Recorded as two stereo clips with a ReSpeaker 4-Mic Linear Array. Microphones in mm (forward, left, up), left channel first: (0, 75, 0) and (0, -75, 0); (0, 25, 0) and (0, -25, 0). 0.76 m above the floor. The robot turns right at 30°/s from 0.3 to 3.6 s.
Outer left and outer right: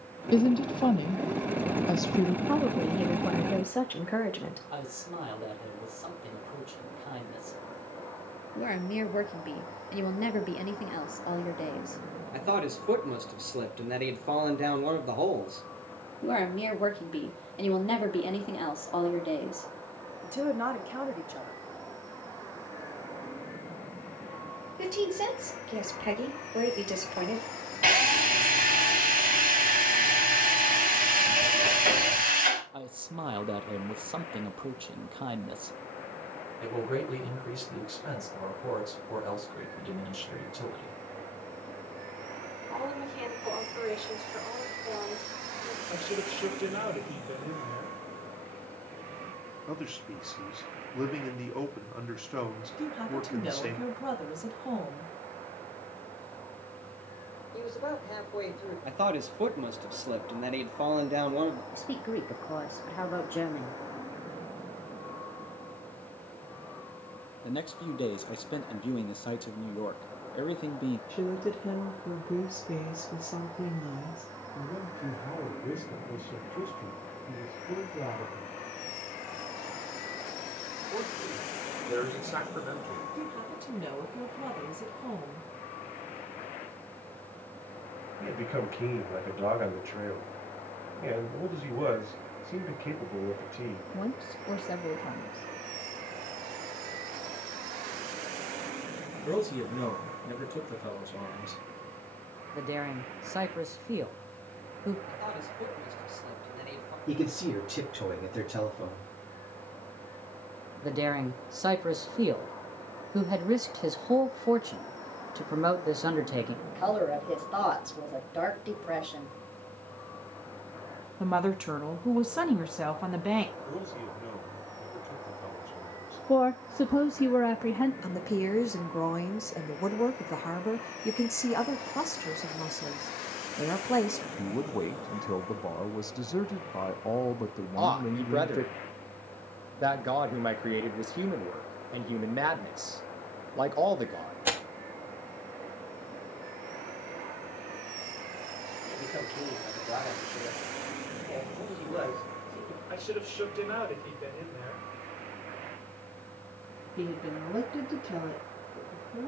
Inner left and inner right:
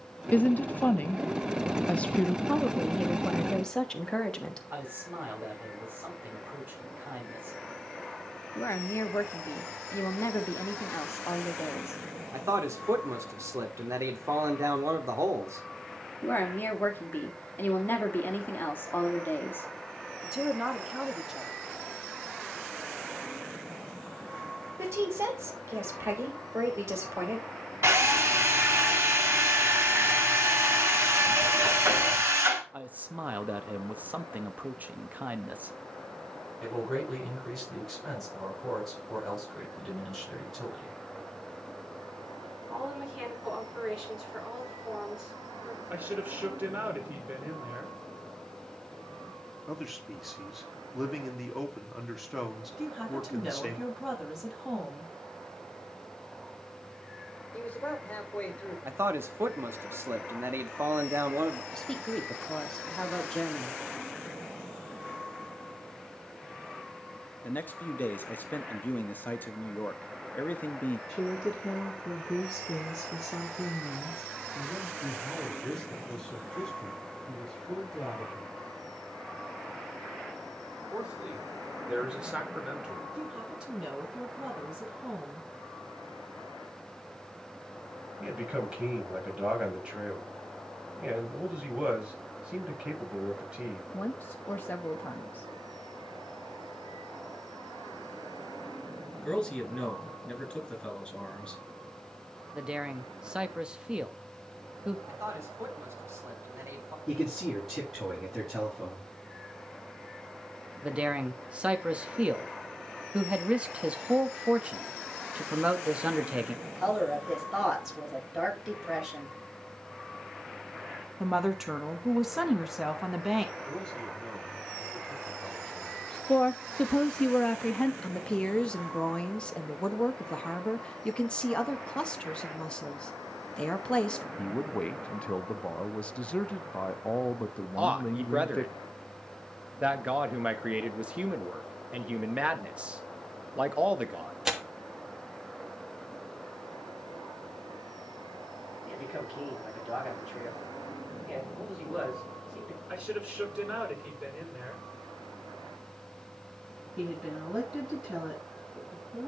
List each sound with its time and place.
0.3 s a woman speaking: 30° left (ahead or behind), 0.5 m; by 2.4 s 20° left (ahead or behind), 0.5 m
2.5 s a woman speaking: 20° right, 1.3 m; by 4.6 s 15° left, 1.3 m
4.7 s a man speaking: 40° right (ahead or behind), 3.5 m
8.6 s a woman speaking: 65° left (ahead or behind), 0.8 m
12.3 s a man speaking: 75° right (ahead or behind), 1.6 m
16.2 s a woman speaking: 40° left (ahead or behind), 1.6 m
20.2 s a woman speaking: 15° right (ahead or behind), 1.5 m
24.8 s a woman speaking: 65° right (ahead or behind), 3 m
27.8 s a drill: 65° right (ahead or behind), 1.6 m
32.7 s a man speaking: 35° right (ahead or behind), 0.6 m
36.6 s a man speaking: 5° left (ahead or behind), 5.5 m
42.7 s a woman speaking: 5° right (ahead or behind), 7 m
45.9 s a man speaking: 40° right (ahead or behind), 2.5 m
49.7 s a man speaking: 5° right (ahead or behind), 1.8 m
52.8 s a woman speaking: 5° right (ahead or behind), 4.5 m
57.5 s a man speaking: 30° left (ahead or behind), 2 m
58.9 s a man speaking: 55° right (ahead or behind), 0.9 m
61.7 s a woman speaking: 15° left (ahead or behind), 1.0 m
67.4 s a man speaking: 35° left (ahead or behind), 0.8 m
71.1 s a woman speaking: 10° left (ahead or behind), 1.6 m
74.5 s a man speaking: 15° left (ahead or behind), 6 m
80.9 s a man speaking: 15° right (ahead or behind), 2.5 m
83.1 s a woman speaking: 10° right (ahead or behind), 6 m
88.2 s a man speaking: 20° right (ahead or behind), 4 m
93.9 s a woman speaking: 35° left (ahead or behind), 0.7 m
99.2 s a man speaking: 20° left (ahead or behind), 4 m
102.5 s a man speaking: 20° right (ahead or behind), 0.7 m
105.1 s a man speaking: 65° right (ahead or behind), 3 m
107.1 s a man speaking: 5° right (ahead or behind), 4.5 m
110.8 s a man speaking: 25° right (ahead or behind), 0.9 m
116.7 s a woman speaking: 5° right (ahead or behind), 4 m
121.2 s a woman speaking: 5° right (ahead or behind), 0.9 m
123.6 s a man speaking: 15° left (ahead or behind), 5 m
126.3 s a woman speaking: 20° left (ahead or behind), 0.5 m
128.0 s a woman speaking: 20° left (ahead or behind), 0.8 m
134.4 s a man speaking: 25° left (ahead or behind), 0.6 m
137.8 s a man speaking: 25° right (ahead or behind), 0.8 m
144.4 s tearing paper: 15° right (ahead or behind), 1.2 m
148.8 s a man speaking: 10° right (ahead or behind), 5 m
152.9 s a man speaking: 20° right (ahead or behind), 7 m
157.0 s a woman speaking: 10° right (ahead or behind), 6.5 m